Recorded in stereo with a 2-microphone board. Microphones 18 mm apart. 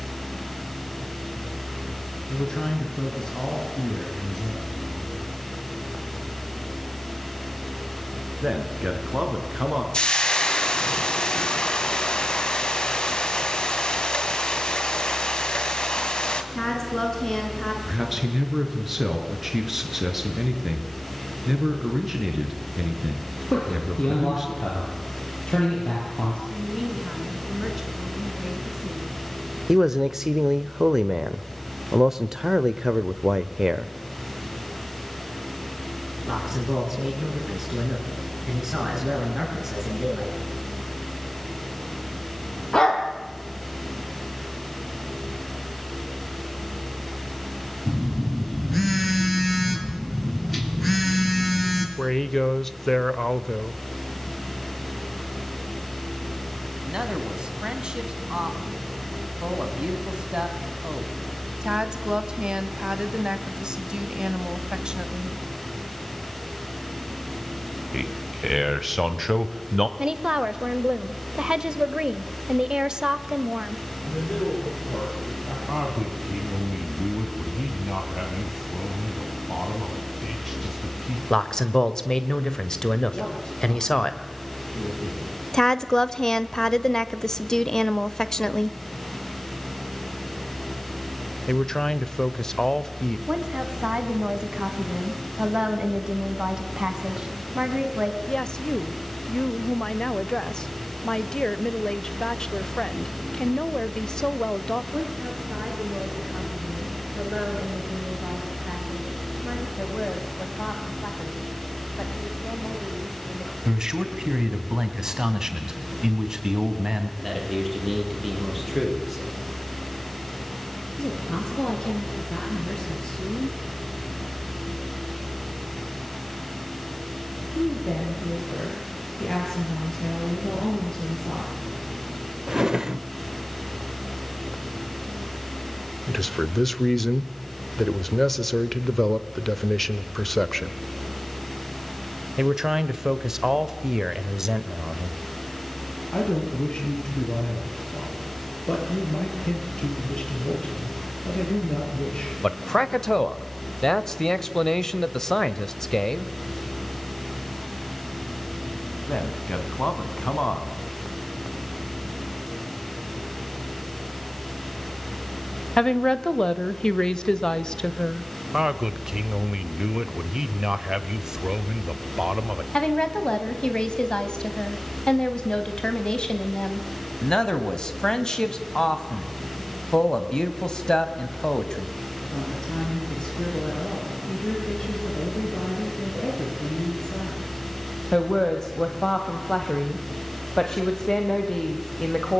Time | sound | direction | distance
2.3 | a man speaking | 60° left (ahead or behind) | 4 m
8.4 | a man speaking | 35° right (ahead or behind) | 4.5 m
9.9 | frying | 65° left (ahead or behind) | 2.5 m
16.5 | a woman speaking | 35° left (ahead or behind) | 5.5 m
17.9 | a man speaking | 10° right (ahead or behind) | 5 m
23.5 | a man speaking | 85° left | 8 m
26.5 | a woman speaking | 10° right (ahead or behind) | 4 m
29.7 | a man speaking | 20° right (ahead or behind) | 0.9 m
36.3 | a man speaking | 20° right (ahead or behind) | 5.5 m
42.7 | a dog barking | 40° left (ahead or behind) | 4.5 m
47.9 | a phone buzzing | 5° left (ahead or behind) | 3.5 m
52.0 | a man speaking | 25° left (ahead or behind) | 1.1 m
56.8 | a man speaking | 50° right (ahead or behind) | 3 m
61.6 | a woman speaking | 50° right (ahead or behind) | 2 m
67.9 | a man speaking | 5° right (ahead or behind) | 1.9 m
70.0 | a woman speaking | 45° right (ahead or behind) | 1.5 m
74.0 | a man speaking | 65° left (ahead or behind) | 9.5 m
75.7 | a man speaking | centre (ahead or behind) | 3 m
81.3 | a man speaking | 40° left (ahead or behind) | 1.7 m
83.1 | a man speaking | 70° left (ahead or behind) | 10 m
85.5 | a woman speaking | 35° left (ahead or behind) | 1.0 m
91.5 | a man speaking | 35° left (ahead or behind) | 1.0 m
93.3 | a woman speaking | 50° right (ahead or behind) | 3 m
98.3 | a woman speaking | 45° left (ahead or behind) | 1.1 m
104.9 | a woman speaking | 35° right (ahead or behind) | 5.5 m
109.8 | a woman speaking | 45° left (ahead or behind) | 2.5 m
113.7 | a man speaking | 35° right (ahead or behind) | 3.5 m
117.2 | a man speaking | centre (ahead or behind) | 7.5 m
121.0 | a woman speaking | 40° left (ahead or behind) | 6.5 m
127.5 | a woman speaking | 35° left (ahead or behind) | 6 m
132.5 | a drawer | 30° right (ahead or behind) | 0.6 m
136.1 | a man speaking | 15° left (ahead or behind) | 1.2 m
142.4 | a man speaking | 25° right (ahead or behind) | 1.6 m
146.1 | a man speaking | 60° left (ahead or behind) | 6.5 m
152.4 | a man speaking | 30° left (ahead or behind) | 1.3 m
159.1 | a man speaking | 70° left (ahead or behind) | 3 m
165.8 | a woman speaking | 45° left (ahead or behind) | 1.3 m
168.5 | a man speaking | 30° right (ahead or behind) | 1.3 m
172.7 | a woman speaking | 60° left (ahead or behind) | 2.5 m
177.2 | a man speaking | 45° left (ahead or behind) | 2 m
182.3 | a woman speaking | 45° left (ahead or behind) | 8 m
188.1 | a woman speaking | 35° left (ahead or behind) | 2 m